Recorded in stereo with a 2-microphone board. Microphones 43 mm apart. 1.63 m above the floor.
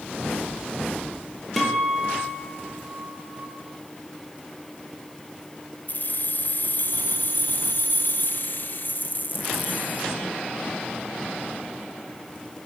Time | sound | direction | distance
1.6 | a guitar | centre (ahead or behind) | 6.5 m
5.9 | keys jangling | 50° left (ahead or behind) | 1.0 m